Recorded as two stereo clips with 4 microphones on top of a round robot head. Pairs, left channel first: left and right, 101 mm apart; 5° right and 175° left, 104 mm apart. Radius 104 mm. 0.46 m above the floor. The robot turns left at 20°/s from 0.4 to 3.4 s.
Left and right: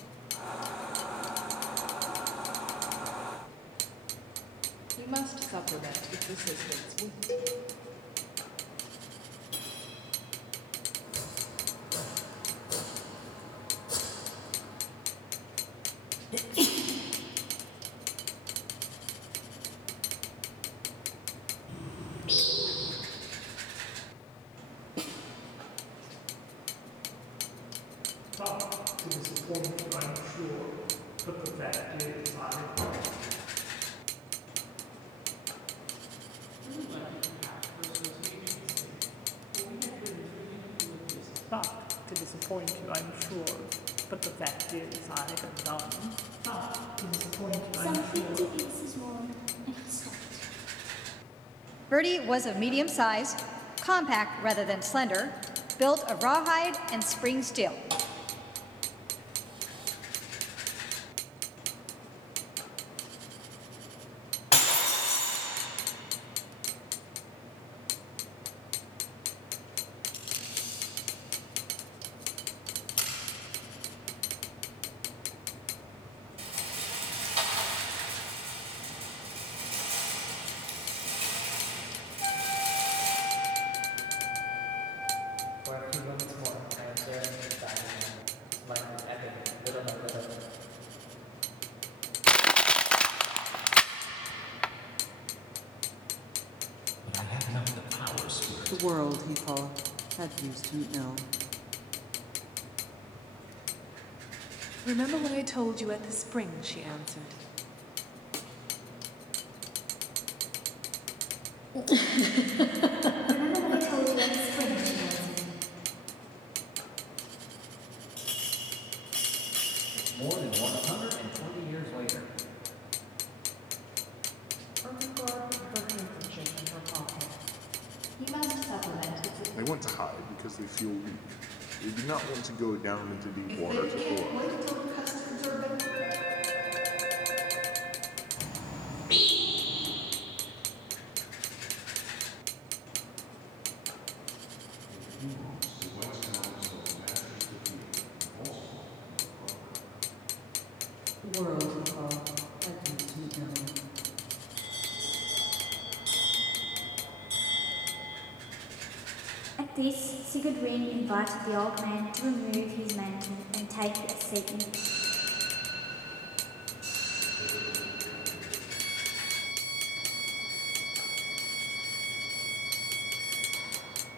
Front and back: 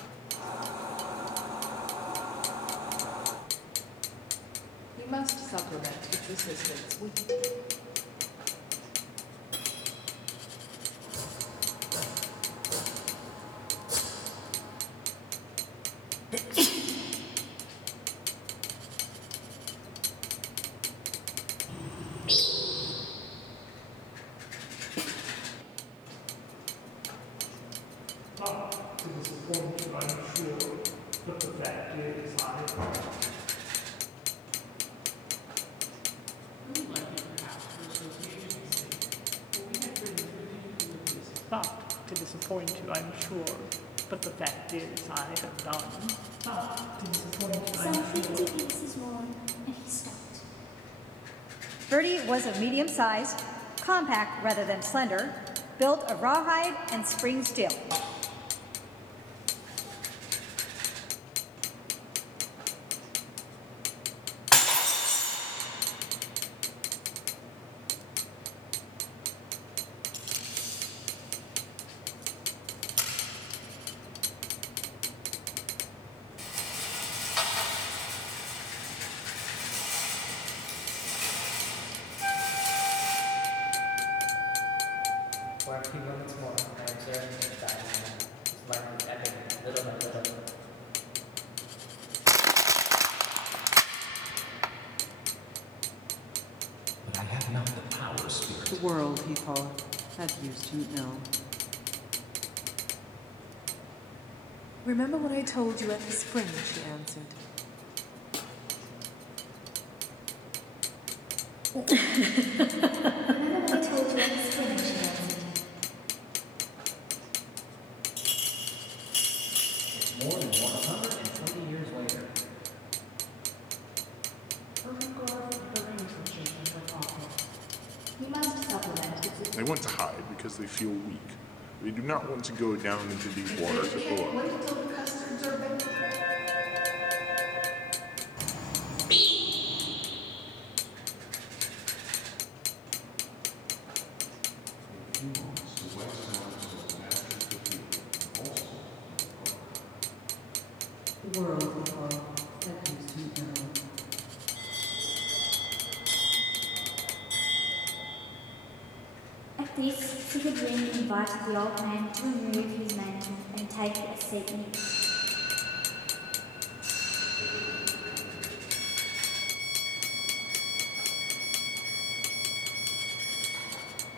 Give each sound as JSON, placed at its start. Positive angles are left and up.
{"t": 5.0, "sound": "a woman speaking", "azimuth_deg": -60, "distance_m": 1.4}
{"t": 7.3, "sound": "a cowbell", "azimuth_deg": 45, "distance_m": 1.2}
{"t": 9.5, "sound": "cutlery clinking", "azimuth_deg": 105, "distance_m": 3.5}
{"t": 11.0, "sound": "chopping", "azimuth_deg": 130, "distance_m": 3.0}
{"t": 16.3, "sound": "a sneeze", "azimuth_deg": 90, "distance_m": 1.8}
{"t": 21.7, "sound": "a bird", "azimuth_deg": 75, "distance_m": 4.0}
{"t": 25.0, "sound": "a snare drum", "azimuth_deg": -40, "distance_m": 2.0}
{"t": 28.4, "sound": "a woman speaking", "azimuth_deg": -145, "distance_m": 7.0}
{"t": 32.8, "sound": "knocking", "azimuth_deg": -120, "distance_m": 4.0}
{"t": 36.6, "sound": "a woman speaking", "azimuth_deg": -90, "distance_m": 6.0}
{"t": 41.5, "sound": "a woman speaking", "azimuth_deg": 105, "distance_m": 1.3}
{"t": 46.5, "sound": "a woman speaking", "azimuth_deg": 135, "distance_m": 5.0}
{"t": 47.8, "sound": "a woman speaking", "azimuth_deg": -60, "distance_m": 1.5}
{"t": 51.9, "sound": "a woman speaking", "azimuth_deg": 180, "distance_m": 0.8}
{"t": 57.9, "sound": "a thud", "azimuth_deg": -125, "distance_m": 1.3}
{"t": 64.5, "sound": "breaking glass", "azimuth_deg": 80, "distance_m": 2.0}
{"t": 70.1, "sound": "tape being pulled", "azimuth_deg": 130, "distance_m": 3.5}
{"t": 76.4, "sound": "a rattle", "azimuth_deg": -95, "distance_m": 2.5}
{"t": 82.2, "sound": "a flute", "azimuth_deg": 110, "distance_m": 4.5}
{"t": 85.7, "sound": "a man speaking", "azimuth_deg": -50, "distance_m": 2.5}
{"t": 92.3, "sound": "crushing", "azimuth_deg": 160, "distance_m": 0.5}
{"t": 97.0, "sound": "a man speaking", "azimuth_deg": 130, "distance_m": 3.5}
{"t": 98.7, "sound": "a woman speaking", "azimuth_deg": -110, "distance_m": 0.9}
{"t": 104.8, "sound": "a woman speaking", "azimuth_deg": -15, "distance_m": 0.8}
{"t": 108.3, "sound": "a snare drum", "azimuth_deg": -30, "distance_m": 0.6}
{"t": 111.8, "sound": "a giggle", "azimuth_deg": 110, "distance_m": 1.4}
{"t": 113.3, "sound": "a woman speaking", "azimuth_deg": 155, "distance_m": 6.5}
{"t": 118.2, "sound": "a clink", "azimuth_deg": 10, "distance_m": 2.0}
{"t": 119.9, "sound": "a man speaking", "azimuth_deg": 155, "distance_m": 3.0}
{"t": 124.8, "sound": "a woman speaking", "azimuth_deg": -165, "distance_m": 2.0}
{"t": 128.2, "sound": "a woman speaking", "azimuth_deg": 135, "distance_m": 3.5}
{"t": 129.6, "sound": "a man speaking", "azimuth_deg": 80, "distance_m": 0.8}
{"t": 133.5, "sound": "a woman speaking", "azimuth_deg": -95, "distance_m": 4.0}
{"t": 135.8, "sound": "a phone ringing", "azimuth_deg": -160, "distance_m": 4.5}
{"t": 138.4, "sound": "a bird", "azimuth_deg": 40, "distance_m": 1.8}
{"t": 144.9, "sound": "a man speaking", "azimuth_deg": -80, "distance_m": 4.5}
{"t": 151.2, "sound": "a woman speaking", "azimuth_deg": -130, "distance_m": 3.0}
{"t": 154.6, "sound": "a bell", "azimuth_deg": -70, "distance_m": 5.5}
{"t": 159.6, "sound": "a woman speaking", "azimuth_deg": -140, "distance_m": 1.3}
{"t": 164.7, "sound": "a bell", "azimuth_deg": -80, "distance_m": 7.5}
{"t": 168.7, "sound": "an alarm clock", "azimuth_deg": -80, "distance_m": 7.5}